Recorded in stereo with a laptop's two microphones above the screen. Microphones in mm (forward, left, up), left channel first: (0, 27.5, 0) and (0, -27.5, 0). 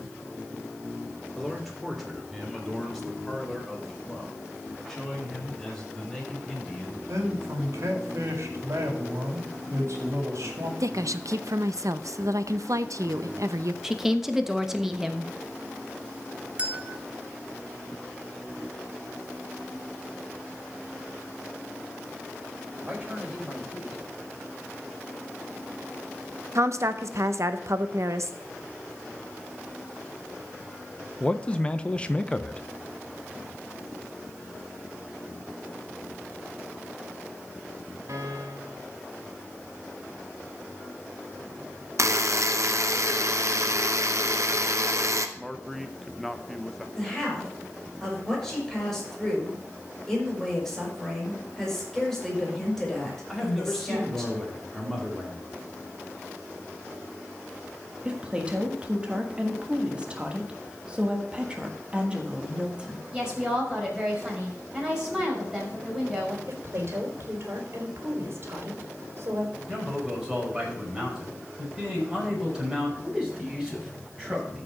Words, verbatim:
A large portrait of him adorns the parlor of the club, showing him as the naked Indian. Then from Catfish to Babylon, it's a little swamp. Dick I shall keep for myself, so that I can fly to you if ever you... She came to the door to meet him. Comstock has passed out of public notice. What does Mantelish make of it? Marguerite could not be without. The half of what she passed through in the way of suffering has scarcely been hinted at. I have never seen Norway, our motherland. If Plato, Plutarch, and Apuleius taught it, so have Petrarch, Angelo, and Milton. Yes, we all thought it very funny, and I smiled at them from the window. If Plato, Plutarch, and Apuleius taught it, so have... Young Hogo's all right with mounting, but being unable to mount, what is the use of troubling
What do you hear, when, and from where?
1.4 s a man speaking: centre (ahead or behind), 3 m; by 7.0 s 5° left (ahead or behind), 6.5 m
7.1 s a man speaking: 70° right (ahead or behind), 2.5 m
10.8 s a woman speaking: 75° right (ahead or behind), 0.6 m
13.8 s a woman speaking: 5° right (ahead or behind), 1.1 m
16.6 s a bell: 25° right (ahead or behind), 0.7 m
22.8 s a man speaking: 20° right (ahead or behind), 5.5 m
26.6 s a woman speaking: 65° right (ahead or behind), 0.7 m
31.2 s a man speaking: 20° left (ahead or behind), 0.8 m
38.1 s a piano: 75° right (ahead or behind), 1.7 m
42.0 s a buzzer: 65° right (ahead or behind), 0.8 m
45.4 s a man speaking: centre (ahead or behind), 0.7 m
47.0 s a woman speaking: 5° left (ahead or behind), 6 m
53.3 s a man speaking: 5° left (ahead or behind), 2.5 m
58.0 s a woman speaking: 20° right (ahead or behind), 1.4 m
63.1 s a woman speaking: 10° right (ahead or behind), 6 m
66.5 s a woman speaking: 50° right (ahead or behind), 3 m
69.7 s a man speaking: 15° right (ahead or behind), 5.5 m
73.0 s a man speaking: 10° right (ahead or behind), 6.5 m